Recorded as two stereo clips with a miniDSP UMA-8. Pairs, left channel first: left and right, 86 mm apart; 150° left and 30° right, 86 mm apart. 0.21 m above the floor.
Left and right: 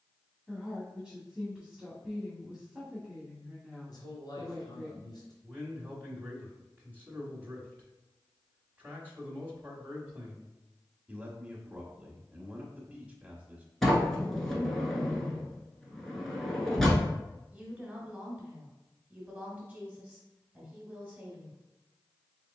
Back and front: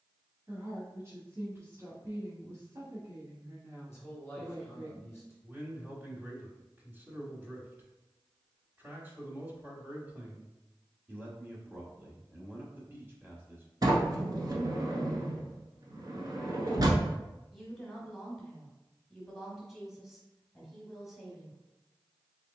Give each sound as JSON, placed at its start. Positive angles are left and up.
{"t": 0.5, "sound": "a woman speaking", "azimuth_deg": -20, "distance_m": 1.5}
{"t": 3.9, "sound": "a man speaking", "azimuth_deg": 90, "distance_m": 1.9}
{"t": 5.4, "sound": "a man speaking", "azimuth_deg": -55, "distance_m": 1.1}
{"t": 11.1, "sound": "a man speaking", "azimuth_deg": -40, "distance_m": 1.2}
{"t": 13.8, "sound": "a sliding door", "azimuth_deg": 5, "distance_m": 1.0}
{"t": 17.5, "sound": "a woman speaking", "azimuth_deg": -115, "distance_m": 1.3}